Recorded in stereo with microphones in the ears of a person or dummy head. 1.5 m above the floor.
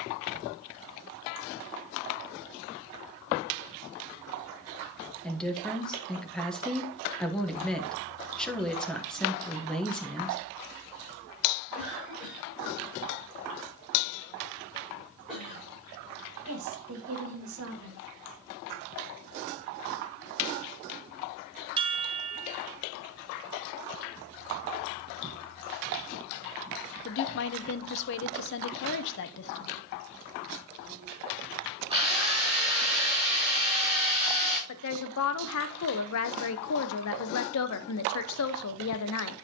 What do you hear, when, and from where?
5.2 s a woman speaking: 5° left (ahead or behind), 1.2 m
11.7 s a cough: 5° right (ahead or behind), 5 m
16.5 s a woman speaking: 75° right (ahead or behind), 1.7 m
21.8 s a chime: 25° right (ahead or behind), 0.9 m
27.1 s a woman speaking: 65° left (ahead or behind), 0.7 m
31.9 s a drill: 25° right (ahead or behind), 4.5 m
34.7 s a woman speaking: 75° left (ahead or behind), 0.9 m